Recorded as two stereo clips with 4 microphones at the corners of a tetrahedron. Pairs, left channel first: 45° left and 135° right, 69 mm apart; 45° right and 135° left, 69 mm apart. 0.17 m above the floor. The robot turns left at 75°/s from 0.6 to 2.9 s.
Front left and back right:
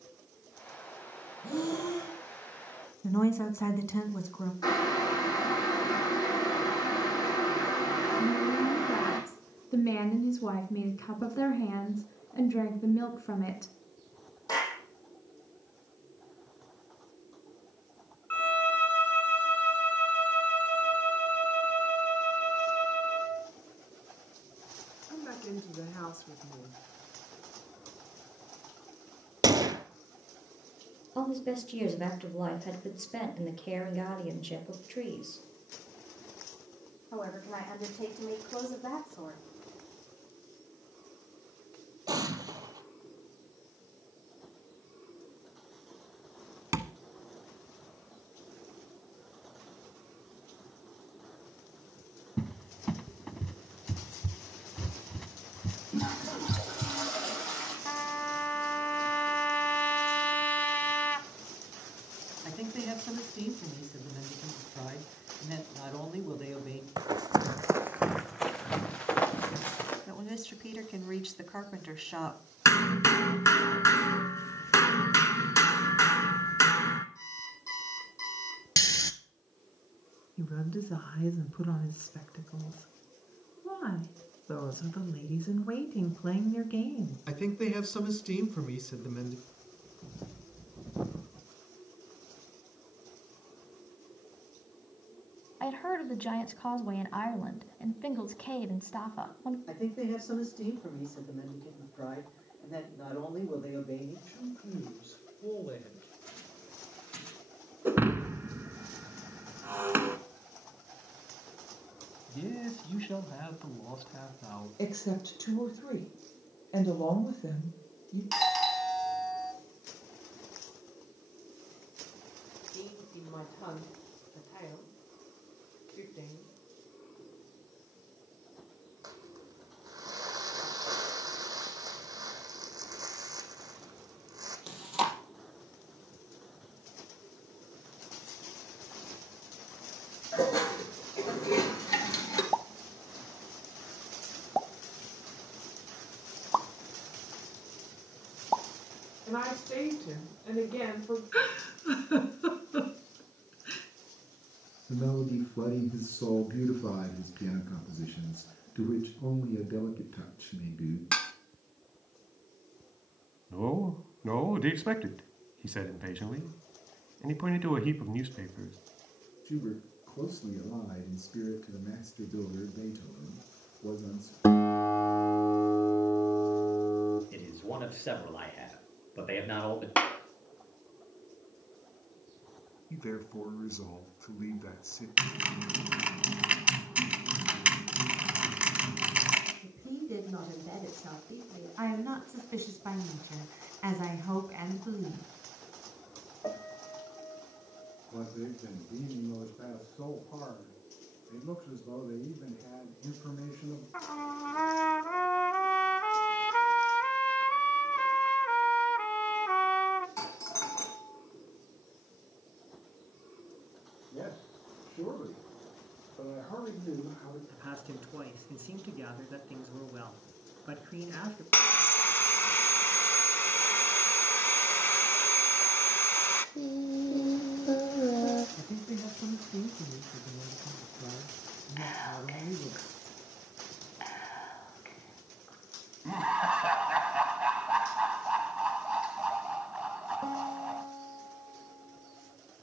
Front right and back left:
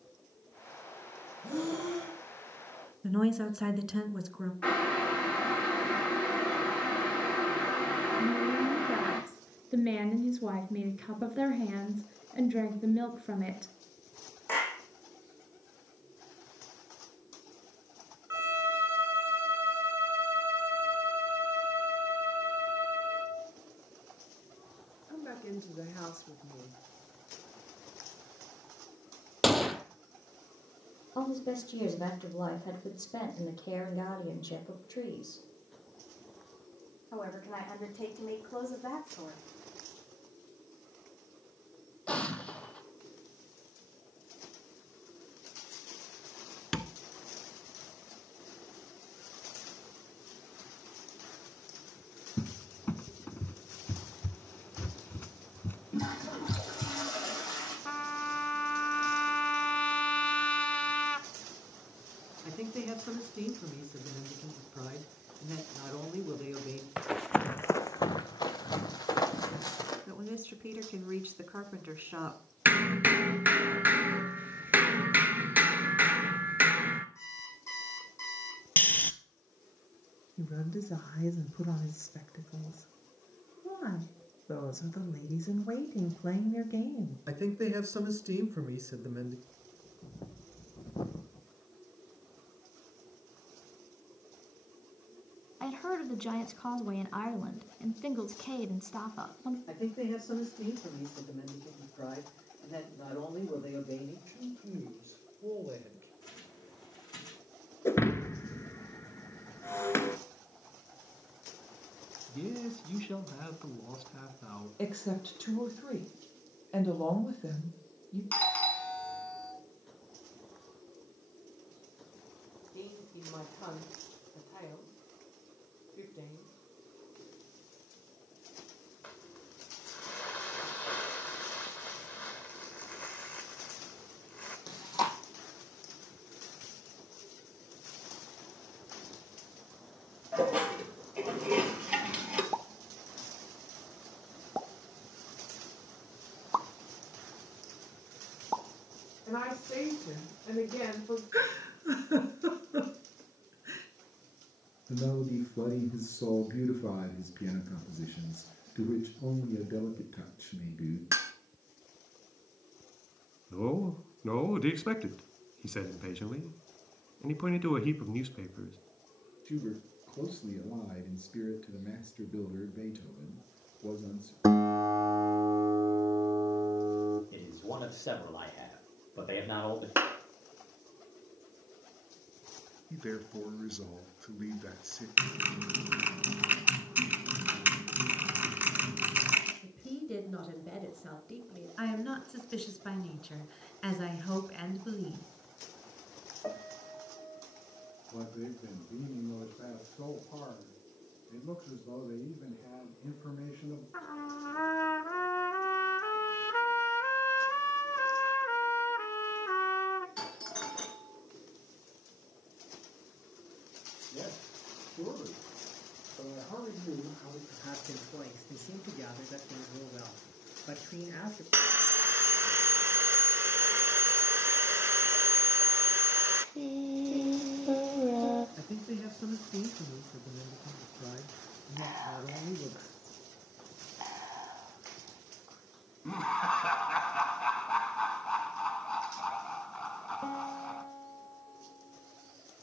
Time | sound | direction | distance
1.4 | breathing | 80° left | 6.5 m
3.0 | a woman speaking | 55° left | 1.7 m
4.6 | boiling | 25° left | 4.5 m
8.2 | a woman speaking | 60° left | 2.5 m
14.5 | a clap | 15° left | 5.5 m
18.3 | a violin | 100° left | 1.9 m
25.1 | a woman speaking | straight ahead | 2.5 m
29.4 | a gunshot | 135° right | 0.7 m
31.1 | a woman speaking | 40° right | 4 m
37.1 | a woman speaking | 5° left | 9 m
42.1 | an explosion | 115° right | 0.9 m
46.7 | tapping | 125° right | 1.0 m
52.4 | a cupboard door | 35° right | 0.6 m
55.9 | a toilet flushing | 20° right | 7.5 m
57.9 | a trumpet | 10° left | 0.8 m
62.5 | a man speaking | 175° left | 1.2 m
67.0 | running footsteps | 145° right | 1.1 m
70.1 | a woman speaking | 145° left | 1.2 m
72.7 | hammering | 75° left | 0.9 m
77.2 | an alarm clock | 5° left | 4.5 m
78.8 | snoring | 20° left | 0.6 m
80.4 | a woman speaking | 15° right | 2 m
87.3 | a man speaking | 120° left | 1.5 m
89.5 | breathing | 60° right | 1.2 m
95.6 | a woman speaking | 20° left | 1.0 m
99.7 | a man speaking | 25° right | 8.5 m
104.3 | a man speaking | 90° left | 2.5 m
106.2 | a bird | 25° right | 9.5 m
107.8 | breaking glass | 85° right | 1.1 m
112.3 | a man speaking | 15° left | 1.4 m
114.8 | a woman speaking | 25° left | 4 m
118.3 | a doorbell | 40° right | 1.7 m
122.7 | a woman speaking | straight ahead | 5 m
129.0 | crumpling | 110° right | 1.8 m
134.7 | chewing | 50° right | 4 m
140.3 | dishes clattering | 65° left | 2 m
142.5 | a pop | 140° left | 0.6 m
149.3 | a woman speaking | 25° right | 5 m
151.3 | a giggle | 110° left | 2.5 m
154.9 | a man speaking | 5° right | 2.5 m
161.1 | dishes clattering | 110° left | 1.0 m
163.5 | a man speaking | 110° right | 1.1 m
169.4 | a man speaking | 25° left | 2.5 m
174.4 | a guitar | 100° left | 1.6 m
177.3 | a man speaking | 15° right | 3.5 m
180.0 | a clap | 100° left | 1.1 m
182.9 | a man speaking | 55° left | 1.5 m
185.2 | typing on a keyboard | 170° left | 1.2 m
189.6 | a woman speaking | 120° right | 2 m
191.8 | a woman speaking | 125° right | 2 m
196.4 | a piano | 10° left | 3 m
198.1 | a man speaking | 35° right | 8 m
203.9 | a trumpet | 15° right | 0.6 m
210.2 | a doorbell | 30° left | 2.5 m
214.1 | a man speaking | 10° left | 6.5 m
217.5 | a man speaking | 80° right | 2 m
221.5 | sawing | 95° left | 0.5 m
226.6 | singing | 45° left | 0.7 m
228.6 | a man speaking | 35° left | 1.4 m
231.8 | whispering | 95° left | 3 m
236.1 | laughter | 95° right | 1.1 m
240.2 | a guitar | 105° right | 4 m